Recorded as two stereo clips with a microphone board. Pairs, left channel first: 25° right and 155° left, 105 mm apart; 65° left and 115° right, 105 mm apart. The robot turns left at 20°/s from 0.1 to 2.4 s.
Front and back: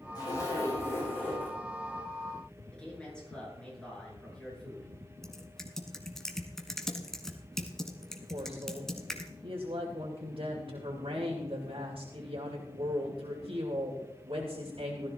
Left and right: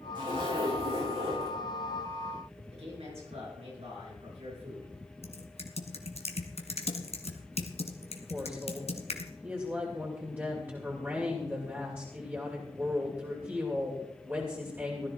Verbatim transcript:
Gay Men's Club nearby procure food. Poor soul. He is like one condemned to harangue the vast, idiotic world through a keyhole, whence his angry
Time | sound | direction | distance
0.1 | a zipper | 70° right | 6.5 m
2.7 | a man speaking | 105° right | 8.5 m
5.2 | typing on a keyboard | 65° left | 1.7 m
8.3 | a woman speaking | straight behind | 2.5 m